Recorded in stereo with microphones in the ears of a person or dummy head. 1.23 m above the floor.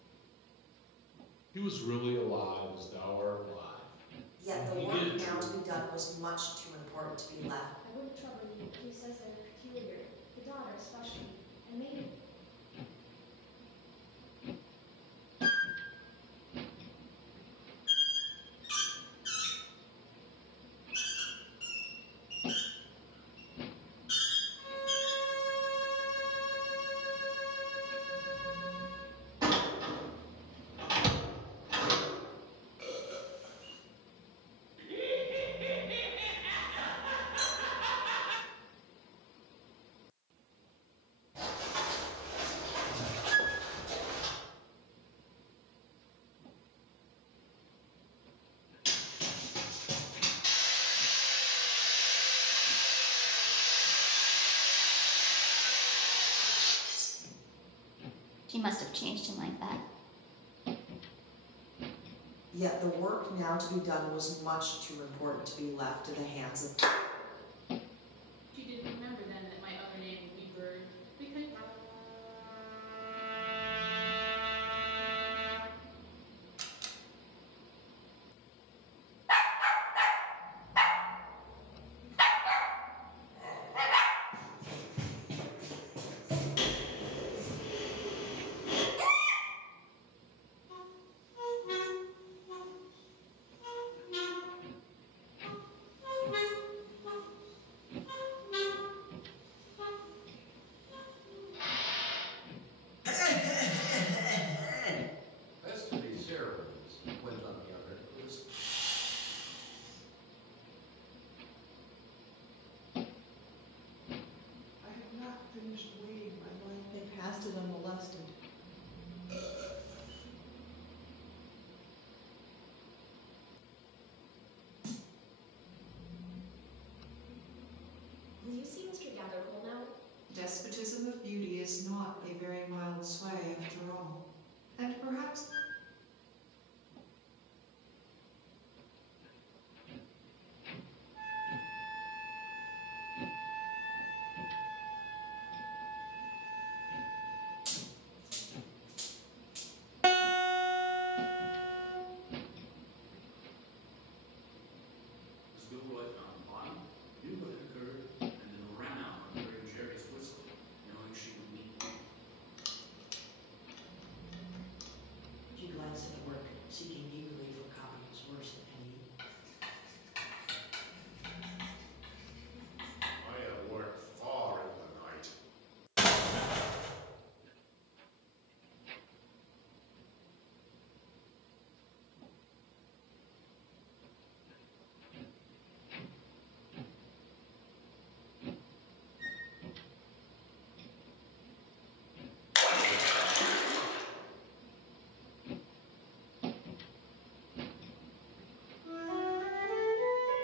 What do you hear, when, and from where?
1.5 s a man speaking: 15° left (ahead or behind), 0.6 m; by 5.4 s 75° left (ahead or behind), 3 m
4.4 s a woman speaking: 70° right (ahead or behind), 1.5 m
7.8 s a woman speaking: 60° left (ahead or behind), 0.7 m
11.0 s a cupboard door: 65° left (ahead or behind), 0.7 m
15.4 s a flute: 30° left (ahead or behind), 1.7 m
17.9 s a squeak: 40° left (ahead or behind), 1.3 m
24.6 s a violin: 55° left (ahead or behind), 0.8 m
29.4 s a door slam: 20° right (ahead or behind), 1.4 m
32.8 s a bird: centre (ahead or behind), 0.9 m
34.8 s laughter: 35° right (ahead or behind), 0.6 m
37.4 s a clink: 70° right (ahead or behind), 1.2 m
41.4 s running footsteps: 10° right (ahead or behind), 1.3 m; by 44.3 s 40° right (ahead or behind), 2 m
43.3 s a flute: 65° right (ahead or behind), 0.5 m
48.9 s running footsteps: 30° left (ahead or behind), 1.5 m; by 50.3 s 10° right (ahead or behind), 1.2 m
50.4 s hammering: 25° left (ahead or behind), 1.8 m
56.9 s cutlery clinking: 15° left (ahead or behind), 0.6 m
58.5 s a woman speaking: centre (ahead or behind), 0.5 m
62.5 s a woman speaking: 35° left (ahead or behind), 1.7 m
66.8 s a clap: 30° left (ahead or behind), 1.6 m
68.5 s a woman speaking: 50° right (ahead or behind), 0.6 m
71.5 s a trumpet: 30° right (ahead or behind), 0.7 m
76.6 s a camera shutter: 20° right (ahead or behind), 0.6 m
79.3 s a dog barking: 15° left (ahead or behind), 1.3 m
84.3 s running footsteps: 5° right (ahead or behind), 1.3 m; by 87.6 s 25° right (ahead or behind), 1.8 m
86.6 s breathing: 80° left, 0.8 m
89.0 s a baby crying: 20° right (ahead or behind), 1.1 m
90.7 s a squeak: 45° left (ahead or behind), 1.1 m
95.4 s a squeak: 30° left (ahead or behind), 0.7 m
101.5 s dishes clattering: 60° left (ahead or behind), 0.7 m
103.0 s laughter: 80° left, 1.1 m
105.6 s a man speaking: 75° right (ahead or behind), 1.4 m
108.5 s sawing: 20° right (ahead or behind), 0.7 m
114.8 s a woman speaking: 10° right (ahead or behind), 0.8 m
116.9 s a woman speaking: 20° left (ahead or behind), 0.8 m
119.3 s a bird: 80° right, 1.1 m
124.8 s a snare drum: 45° right (ahead or behind), 0.6 m
128.4 s a woman speaking: 65° right (ahead or behind), 1.3 m
130.3 s a woman speaking: 80° right, 1.0 m
135.5 s a flute: 80° left, 0.8 m
141.2 s a flute: 50° right (ahead or behind), 0.5 m
147.7 s a dropped coin: centre (ahead or behind), 0.9 m
150.0 s a guitar: 10° right (ahead or behind), 0.7 m
155.5 s a man speaking: 70° right (ahead or behind), 1.0 m
161.8 s keys jangling: 80° left, 0.6 m
165.6 s a man speaking: 55° left (ahead or behind), 0.9 m
169.2 s writing: 40° left (ahead or behind), 1.6 m
173.2 s a man speaking: 70° right (ahead or behind), 1.2 m
176.0 s an explosion: centre (ahead or behind), 0.6 m
189.2 s a flute: 20° right (ahead or behind), 1.4 m
192.6 s a splash: 60° left (ahead or behind), 0.7 m
198.8 s a flute: 70° right (ahead or behind), 1.2 m